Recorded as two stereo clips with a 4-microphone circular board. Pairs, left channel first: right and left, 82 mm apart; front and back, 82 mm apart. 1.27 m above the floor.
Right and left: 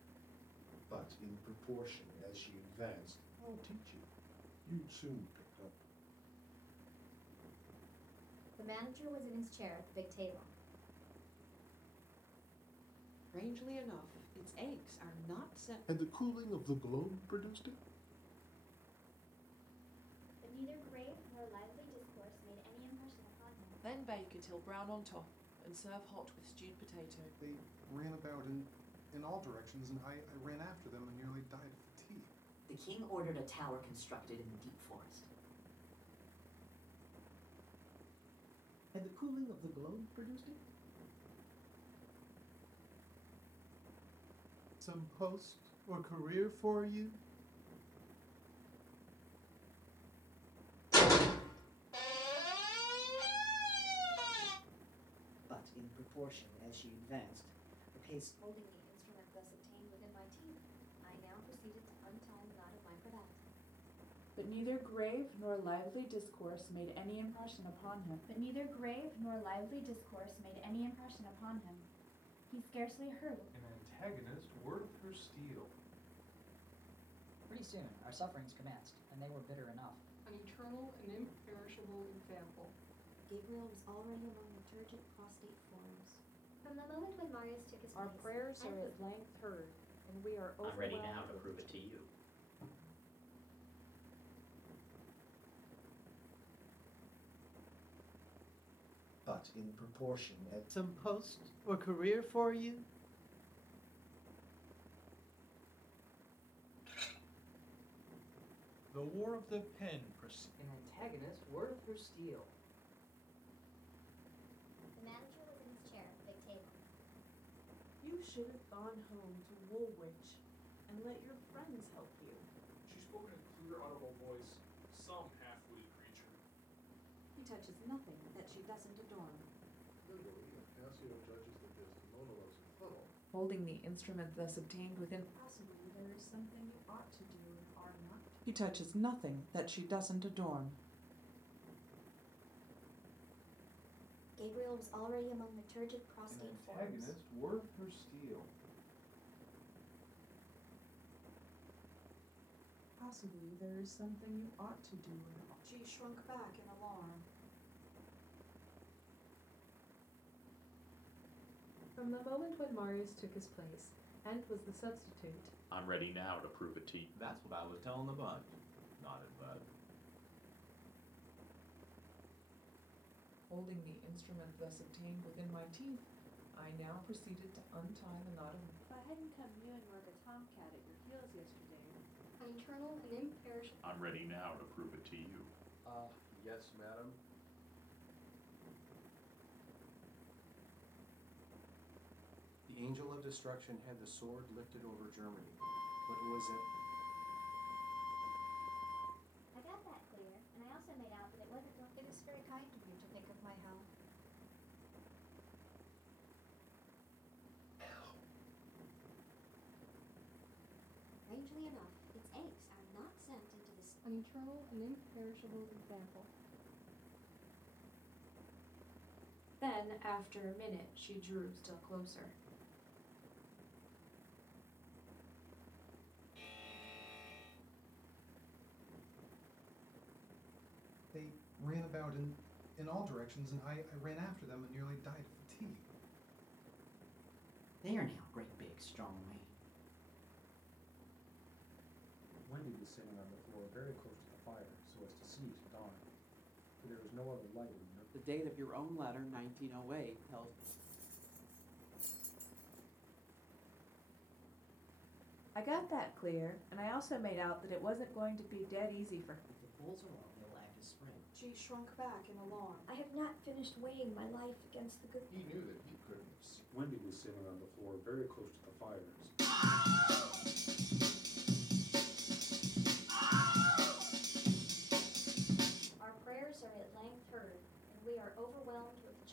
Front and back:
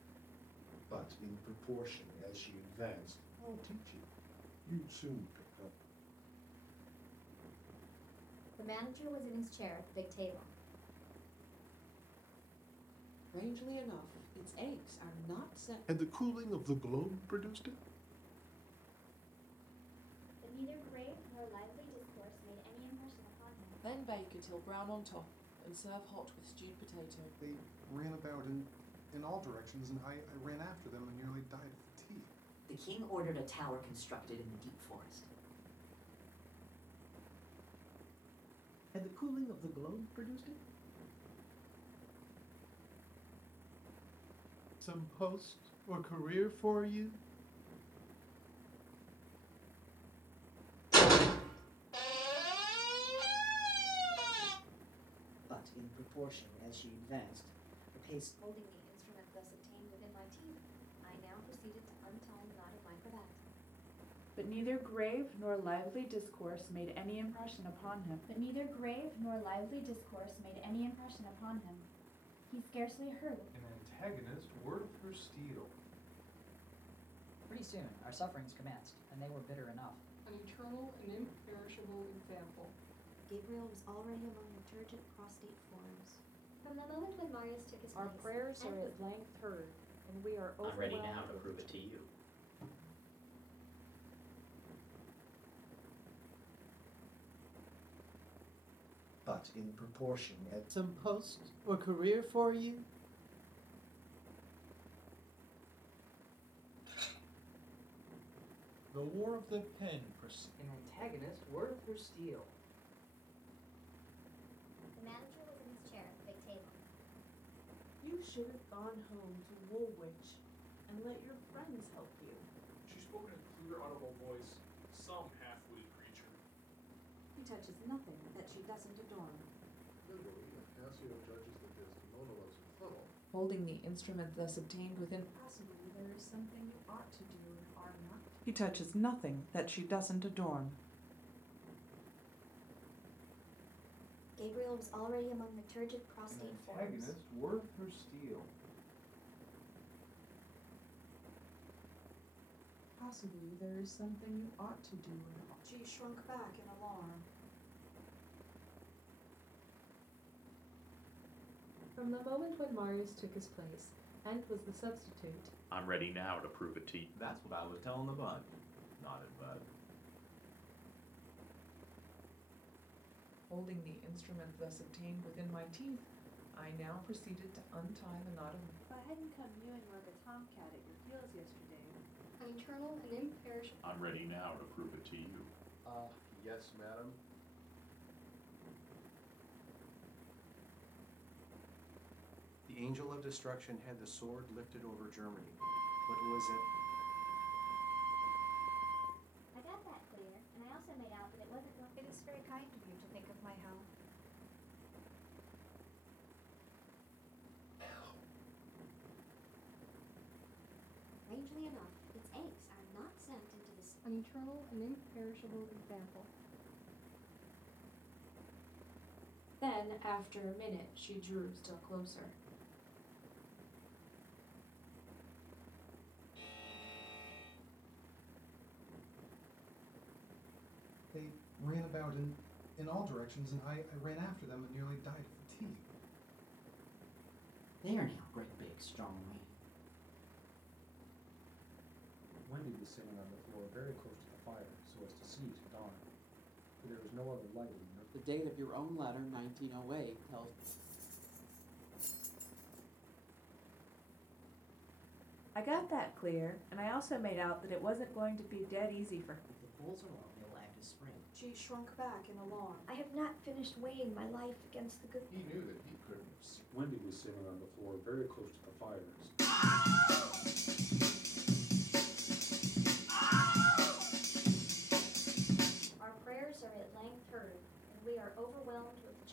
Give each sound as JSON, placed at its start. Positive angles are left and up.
{"t": 0.9, "sound": "a man speaking", "azimuth_deg": -20, "distance_m": 1.6}
{"t": 3.4, "sound": "a man speaking", "azimuth_deg": 130, "distance_m": 0.9}
{"t": 8.6, "sound": "a woman speaking", "azimuth_deg": 45, "distance_m": 0.9}
{"t": 13.3, "sound": "a woman speaking", "azimuth_deg": -10, "distance_m": 1.0}
{"t": 15.9, "sound": "a man speaking", "azimuth_deg": -90, "distance_m": 0.6}
{"t": 20.4, "sound": "a woman speaking", "azimuth_deg": -20, "distance_m": 1.6}
{"t": 23.8, "sound": "a woman speaking", "azimuth_deg": -10, "distance_m": 0.7}
{"t": 27.4, "sound": "a man speaking", "azimuth_deg": 135, "distance_m": 0.6}
{"t": 32.7, "sound": "a man speaking", "azimuth_deg": -40, "distance_m": 2.0}
{"t": 38.9, "sound": "a man speaking", "azimuth_deg": 80, "distance_m": 0.6}
{"t": 44.8, "sound": "a man speaking", "azimuth_deg": 65, "distance_m": 0.6}
{"t": 50.9, "sound": "a door slam", "azimuth_deg": -45, "distance_m": 2.0}
{"t": 55.5, "sound": "a man speaking", "azimuth_deg": -25, "distance_m": 1.3}
{"t": 58.4, "sound": "a woman speaking", "azimuth_deg": -45, "distance_m": 1.8}
{"t": 64.4, "sound": "a woman speaking", "azimuth_deg": -75, "distance_m": 0.7}
{"t": 68.3, "sound": "a woman speaking", "azimuth_deg": -20, "distance_m": 2.0}
{"t": 73.5, "sound": "a man speaking", "azimuth_deg": -30, "distance_m": 2.5}
{"t": 77.5, "sound": "a man speaking", "azimuth_deg": 55, "distance_m": 0.8}
{"t": 80.2, "sound": "a woman speaking", "azimuth_deg": -15, "distance_m": 1.4}
{"t": 83.3, "sound": "a woman speaking", "azimuth_deg": 85, "distance_m": 1.3}
{"t": 86.6, "sound": "a woman speaking", "azimuth_deg": -25, "distance_m": 2.5}
{"t": 88.0, "sound": "a woman speaking", "azimuth_deg": -135, "distance_m": 0.5}
{"t": 90.6, "sound": "a man speaking", "azimuth_deg": -25, "distance_m": 1.3}
{"t": 92.6, "sound": "a cupboard door", "azimuth_deg": -75, "distance_m": 0.6}
{"t": 99.3, "sound": "a man speaking", "azimuth_deg": -65, "distance_m": 1.6}
{"t": 100.7, "sound": "a man speaking", "azimuth_deg": -165, "distance_m": 0.5}
{"t": 106.9, "sound": "a clink", "azimuth_deg": -170, "distance_m": 0.8}
{"t": 108.9, "sound": "a man speaking", "azimuth_deg": -170, "distance_m": 0.7}
{"t": 110.6, "sound": "a man speaking", "azimuth_deg": -50, "distance_m": 1.8}
{"t": 115.0, "sound": "a woman speaking", "azimuth_deg": -65, "distance_m": 1.4}
{"t": 118.0, "sound": "a woman speaking", "azimuth_deg": -40, "distance_m": 1.1}
{"t": 122.9, "sound": "a man speaking", "azimuth_deg": -50, "distance_m": 2.0}
{"t": 127.4, "sound": "a woman speaking", "azimuth_deg": 135, "distance_m": 0.7}
{"t": 130.1, "sound": "a man speaking", "azimuth_deg": -40, "distance_m": 2.0}
{"t": 133.3, "sound": "a woman speaking", "azimuth_deg": -20, "distance_m": 0.7}
{"t": 135.3, "sound": "a woman speaking", "azimuth_deg": -60, "distance_m": 1.5}
{"t": 138.5, "sound": "a woman speaking", "azimuth_deg": 65, "distance_m": 0.6}
{"t": 144.4, "sound": "a woman speaking", "azimuth_deg": -45, "distance_m": 2.0}
{"t": 146.3, "sound": "a man speaking", "azimuth_deg": -70, "distance_m": 2.0}
{"t": 153.0, "sound": "a woman speaking", "azimuth_deg": 40, "distance_m": 1.0}
{"t": 155.6, "sound": "a woman speaking", "azimuth_deg": -50, "distance_m": 1.9}
{"t": 162.0, "sound": "a woman speaking", "azimuth_deg": -140, "distance_m": 0.6}
{"t": 165.7, "sound": "a man speaking", "azimuth_deg": -65, "distance_m": 0.6}
{"t": 167.2, "sound": "a man speaking", "azimuth_deg": 50, "distance_m": 0.7}
{"t": 173.5, "sound": "a woman speaking", "azimuth_deg": 100, "distance_m": 1.0}
{"t": 178.8, "sound": "a woman speaking", "azimuth_deg": -60, "distance_m": 2.0}
{"t": 182.4, "sound": "a woman speaking", "azimuth_deg": -25, "distance_m": 2.5}
{"t": 183.8, "sound": "a man speaking", "azimuth_deg": 15, "distance_m": 1.2}
{"t": 185.8, "sound": "a man speaking", "azimuth_deg": -40, "distance_m": 2.5}
{"t": 192.7, "sound": "a man speaking", "azimuth_deg": 95, "distance_m": 0.7}
{"t": 195.6, "sound": "a flute", "azimuth_deg": -70, "distance_m": 2.0}
{"t": 199.5, "sound": "a woman speaking", "azimuth_deg": -35, "distance_m": 1.1}
{"t": 202.0, "sound": "a woman speaking", "azimuth_deg": 115, "distance_m": 0.9}
{"t": 207.8, "sound": "whispering", "azimuth_deg": -10, "distance_m": 1.5}
{"t": 211.3, "sound": "a woman speaking", "azimuth_deg": -65, "distance_m": 2.0}
{"t": 214.0, "sound": "a woman speaking", "azimuth_deg": 60, "distance_m": 0.5}
{"t": 219.6, "sound": "a woman speaking", "azimuth_deg": -20, "distance_m": 1.5}
{"t": 226.3, "sound": "a buzzer", "azimuth_deg": 0, "distance_m": 1.1}
{"t": 231.1, "sound": "a man speaking", "azimuth_deg": 5, "distance_m": 1.2}
{"t": 237.8, "sound": "a man speaking", "azimuth_deg": -5, "distance_m": 0.9}
{"t": 242.5, "sound": "a man speaking", "azimuth_deg": -140, "distance_m": 0.7}
{"t": 248.1, "sound": "a woman speaking", "azimuth_deg": 155, "distance_m": 0.7}
{"t": 250.6, "sound": "keys jangling", "azimuth_deg": -30, "distance_m": 2.5}
{"t": 255.6, "sound": "a woman speaking", "azimuth_deg": -50, "distance_m": 0.7}
{"t": 259.5, "sound": "a man speaking", "azimuth_deg": -70, "distance_m": 1.7}
{"t": 261.3, "sound": "a woman speaking", "azimuth_deg": -55, "distance_m": 2.0}
{"t": 262.9, "sound": "a woman speaking", "azimuth_deg": -75, "distance_m": 1.1}
{"t": 265.3, "sound": "a man speaking", "azimuth_deg": -65, "distance_m": 1.5}
{"t": 266.7, "sound": "a man speaking", "azimuth_deg": -30, "distance_m": 1.6}
{"t": 269.4, "sound": "a scream", "azimuth_deg": 50, "distance_m": 0.7}
{"t": 276.0, "sound": "a woman speaking", "azimuth_deg": -65, "distance_m": 2.5}